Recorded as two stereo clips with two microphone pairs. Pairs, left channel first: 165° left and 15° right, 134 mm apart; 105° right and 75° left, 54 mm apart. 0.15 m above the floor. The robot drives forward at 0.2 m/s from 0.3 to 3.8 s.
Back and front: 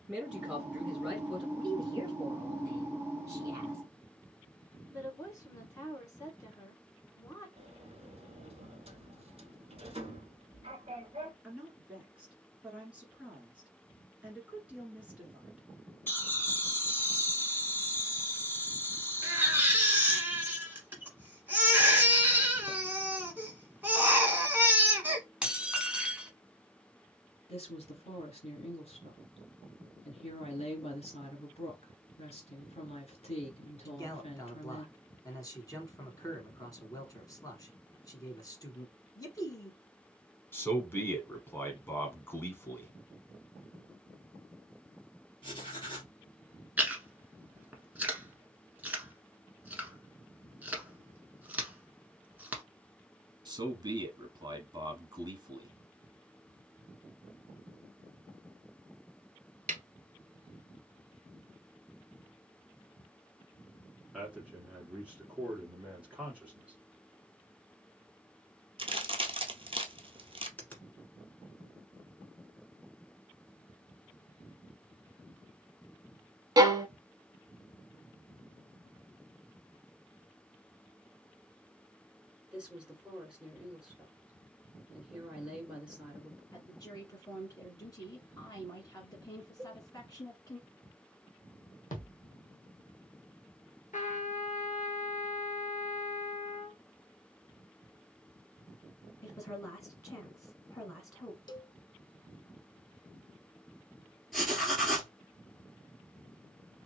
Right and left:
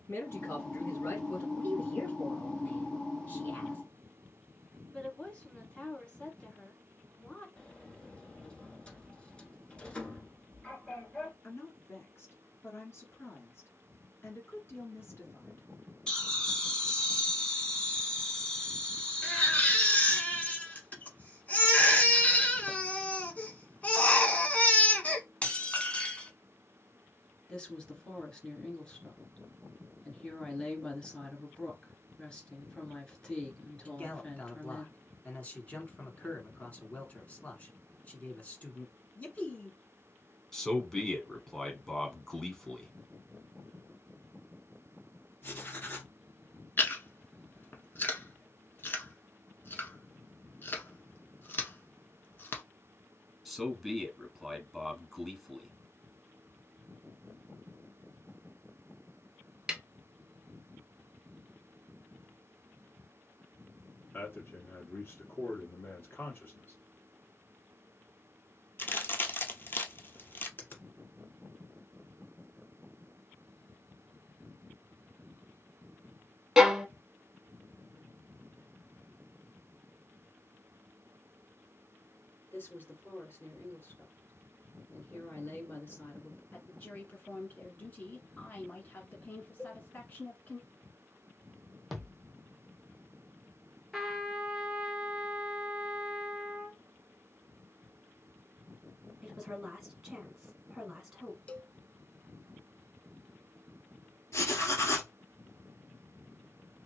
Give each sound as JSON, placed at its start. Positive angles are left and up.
{"t": 0.1, "sound": "a man speaking", "azimuth_deg": -85, "distance_m": 2.0}
{"t": 1.6, "sound": "a woman speaking", "azimuth_deg": -60, "distance_m": 2.0}
{"t": 4.9, "sound": "a woman speaking", "azimuth_deg": -155, "distance_m": 1.3}
{"t": 7.6, "sound": "a sliding door", "azimuth_deg": -45, "distance_m": 0.9}
{"t": 11.4, "sound": "a woman speaking", "azimuth_deg": -95, "distance_m": 1.6}
{"t": 16.1, "sound": "laughter", "azimuth_deg": -150, "distance_m": 1.3}
{"t": 19.2, "sound": "a baby crying", "azimuth_deg": -85, "distance_m": 1.1}
{"t": 25.4, "sound": "dishes clattering", "azimuth_deg": -90, "distance_m": 0.8}
{"t": 27.5, "sound": "a woman speaking", "azimuth_deg": -175, "distance_m": 2.0}
{"t": 33.9, "sound": "a man speaking", "azimuth_deg": -150, "distance_m": 1.4}
{"t": 40.5, "sound": "a man speaking", "azimuth_deg": -170, "distance_m": 1.0}
{"t": 45.4, "sound": "writing", "azimuth_deg": -150, "distance_m": 2.0}
{"t": 46.8, "sound": "chewing", "azimuth_deg": -90, "distance_m": 1.0}
{"t": 53.5, "sound": "a man speaking", "azimuth_deg": -20, "distance_m": 1.1}
{"t": 59.7, "sound": "a snare drum", "azimuth_deg": 0, "distance_m": 0.7}
{"t": 64.1, "sound": "a man speaking", "azimuth_deg": -95, "distance_m": 1.5}
{"t": 68.8, "sound": "a crack", "azimuth_deg": -65, "distance_m": 0.7}
{"t": 70.6, "sound": "a finger snap", "azimuth_deg": -125, "distance_m": 1.3}
{"t": 76.6, "sound": "a violin", "azimuth_deg": 5, "distance_m": 0.6}
{"t": 82.5, "sound": "a woman speaking", "azimuth_deg": -95, "distance_m": 2.0}
{"t": 86.5, "sound": "a woman speaking", "azimuth_deg": -145, "distance_m": 1.6}
{"t": 89.6, "sound": "a cowbell", "azimuth_deg": -70, "distance_m": 0.8}
{"t": 91.9, "sound": "a thud", "azimuth_deg": 165, "distance_m": 1.4}
{"t": 93.9, "sound": "a trumpet", "azimuth_deg": 165, "distance_m": 1.2}
{"t": 99.2, "sound": "a woman speaking", "azimuth_deg": 145, "distance_m": 1.2}
{"t": 101.5, "sound": "a cowbell", "azimuth_deg": -160, "distance_m": 0.5}
{"t": 104.3, "sound": "writing", "azimuth_deg": -105, "distance_m": 1.8}